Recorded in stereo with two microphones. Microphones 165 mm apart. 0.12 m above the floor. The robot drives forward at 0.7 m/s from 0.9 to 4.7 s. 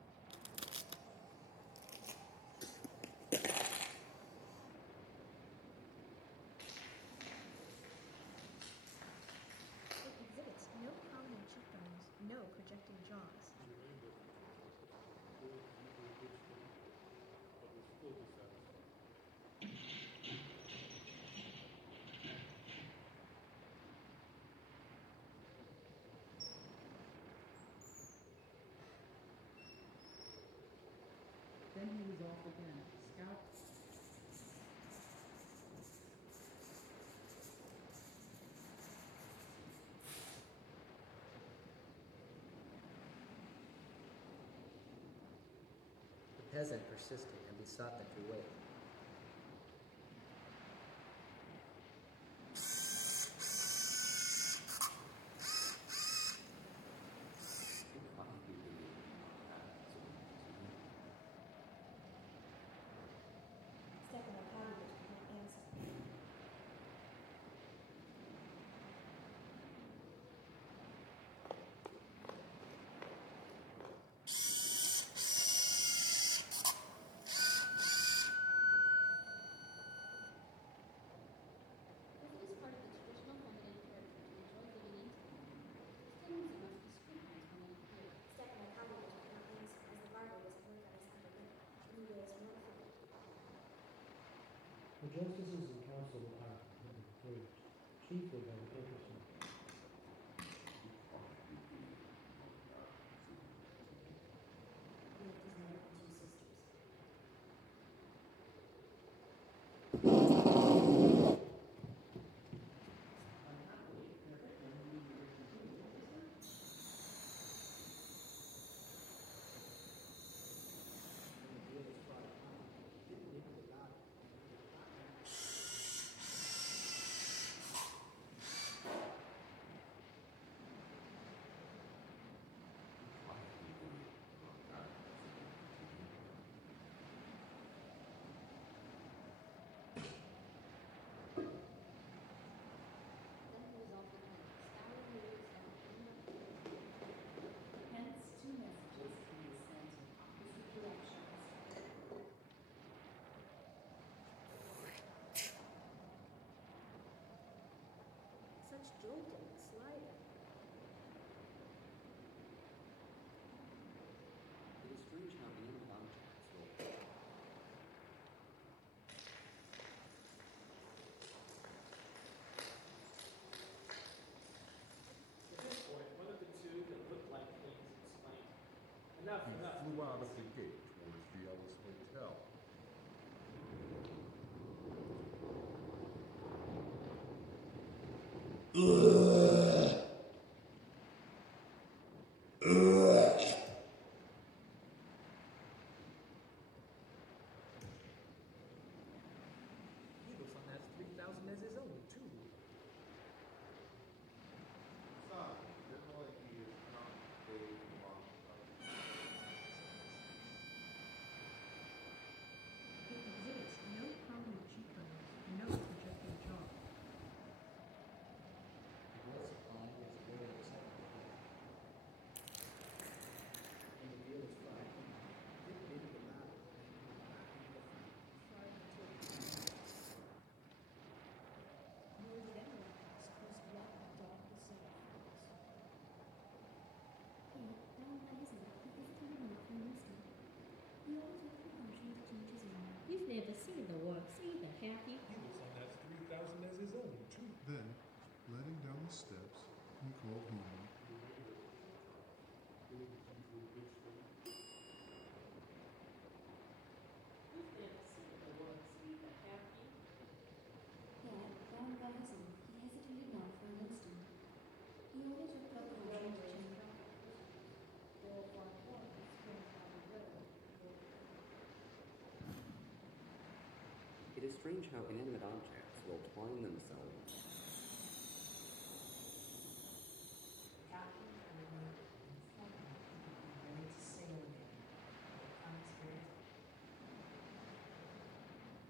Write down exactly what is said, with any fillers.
exhibits no prominent cheekbones, no projecting jaws. Then he was off again. Scout. The peasant persisted and besought them to wait. Stefano Pavlovich did not answer. This is part of the traditional feminine characterization living into them. Tendency must be scrutinized when they appear. Stefano Pavlovich did not answer as the barber was at work on his upper lip, and he was mortified. The justices and counsel are encouraged, chiefly by the Papacy. He left his mother and two sisters. Such jolting, sliding. It is strange how inanimate objects will. At this point, one of the two that looked like things explained. Enough, he enough. Flew out of the gate towards the Ellis Hotel. Ugh. Ugh. Eagleson has three thousand as his own, too. Son, it's more like he is not very long. It exhibits no prominent cheekbones, no projecting jaw. You've never seen the works either, have you? Eagleson has three thousand as his own, too. Then, letting down the steps, he called home. You've never seen the works either, have you? Dad found rising. He hesitated not for an instant. He only took the precaution to change. It is strange how inanimate objects will twine themselves. Captain Kermit informed me ready to sail again. Come spirit.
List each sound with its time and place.
0.3 s crushing: 30° right (ahead or behind), 0.6 m; by 2.2 s 15° right (ahead or behind), 1.2 m
2.6 s a pop: 25° left (ahead or behind), 0.5 m; by 4.0 s 10° left (ahead or behind), 1.3 m
6.6 s frying: 60° right (ahead or behind), 6.5 m
10.0 s a woman speaking: 25° right (ahead or behind), 1.1 m
13.6 s a man speaking: 10° right (ahead or behind), 3.5 m
19.6 s keys jangling: 35° right (ahead or behind), 1.7 m
26.4 s a squeak: centre (ahead or behind), 8.5 m
31.8 s a woman speaking: 15° right (ahead or behind), 1.8 m
33.5 s writing: 5° left (ahead or behind), 4 m
40.0 s tearing paper: 10° right (ahead or behind), 8 m
46.4 s a man speaking: 15° right (ahead or behind), 1.4 m
52.5 s a camera shutter: 20° right (ahead or behind), 0.8 m
57.9 s a man speaking: 30° right (ahead or behind), 4.5 m
64.0 s a woman speaking: 30° left (ahead or behind), 2 m
65.7 s an explosion: 60° right (ahead or behind), 2.5 m
71.5 s running footsteps: 10° left (ahead or behind), 1.3 m
74.3 s a camera shutter: 25° right (ahead or behind), 0.6 m
77.4 s a flute: 25° right (ahead or behind), 1.2 m
82.1 s a woman speaking: 20° left (ahead or behind), 4.5 m
88.3 s a woman speaking: 75° right (ahead or behind), 5.5 m
95.0 s a man speaking: 10° left (ahead or behind), 1.9 m
99.4 s tapping: 80° right, 4 m
100.8 s a man speaking: 50° left (ahead or behind), 6 m
105.2 s a woman speaking: centre (ahead or behind), 3.5 m
109.9 s tape being pulled: 20° right (ahead or behind), 0.7 m
111.5 s running footsteps: 30° left (ahead or behind), 1.0 m; by 113.3 s 75° right (ahead or behind), 2.5 m
113.4 s a woman speaking: 45° right (ahead or behind), 5.5 m
116.4 s laughter: 15° right (ahead or behind), 5.5 m
121.4 s a man speaking: 65° right (ahead or behind), 4 m
125.2 s a camera shutter: 45° right (ahead or behind), 5 m
128.8 s a pop: 55° right (ahead or behind), 8.5 m
133.0 s a man speaking: 10° right (ahead or behind), 8 m
140.0 s a splash: centre (ahead or behind), 6.5 m
141.4 s a piano: 65° right (ahead or behind), 2.5 m
143.5 s a woman speaking: 70° right (ahead or behind), 4 m
146.3 s running footsteps: centre (ahead or behind), 7 m; by 147.8 s 10° right (ahead or behind), 7 m
147.9 s a woman speaking: 45° right (ahead or behind), 8.5 m
151.7 s dishes clattering: 25° left (ahead or behind), 3 m
154.5 s throat clearing: 60° right (ahead or behind), 0.7 m
158.6 s a woman speaking: 20° right (ahead or behind), 1.5 m
164.8 s a man speaking: 35° right (ahead or behind), 3.5 m
166.8 s a gunshot: 50° right (ahead or behind), 0.7 m
169.1 s frying: 15° left (ahead or behind), 7.5 m
175.5 s a man speaking: 65° right (ahead or behind), 8 m
179.4 s a man speaking: 15° right (ahead or behind), 1.6 m
183.4 s snoring: centre (ahead or behind), 3 m
188.7 s a scream: 35° right (ahead or behind), 1.6 m
193.7 s a gunshot: 45° left (ahead or behind), 3.5 m
200.2 s a man speaking: 15° right (ahead or behind), 1.8 m
205.2 s a man speaking: 25° right (ahead or behind), 6.5 m
208.8 s a violin: 5° right (ahead or behind), 8 m
213.1 s a woman speaking: 15° left (ahead or behind), 1.3 m
215.7 s a bird: 75° right (ahead or behind), 1.3 m
219.1 s a man speaking: 60° right (ahead or behind), 4 m
222.3 s crushing: 45° left (ahead or behind), 2.5 m
224.0 s a man speaking: centre (ahead or behind), 2 m
229.2 s scissors: 20° left (ahead or behind), 0.5 m
232.2 s a woman speaking: 50° right (ahead or behind), 2.0 m
237.5 s a woman speaking: 40° right (ahead or behind), 2.5 m
243.1 s a woman speaking: 35° right (ahead or behind), 2 m
245.3 s a man speaking: 45° right (ahead or behind), 2 m
247.6 s a man speaking: 25° right (ahead or behind), 1.3 m
251.0 s a man speaking: 10° right (ahead or behind), 6 m
254.4 s a bell: 5° left (ahead or behind), 1.1 m
257.5 s a woman speaking: 35° right (ahead or behind), 8.5 m
261.2 s a woman speaking: 45° right (ahead or behind), 5.5 m
265.7 s a woman speaking: 35° right (ahead or behind), 8.5 m
272.4 s an explosion: 25° left (ahead or behind), 0.6 m
274.4 s a man speaking: 10° right (ahead or behind), 1.8 m
277.3 s laughter: 60° right (ahead or behind), 2 m
280.8 s a woman speaking: centre (ahead or behind), 10 m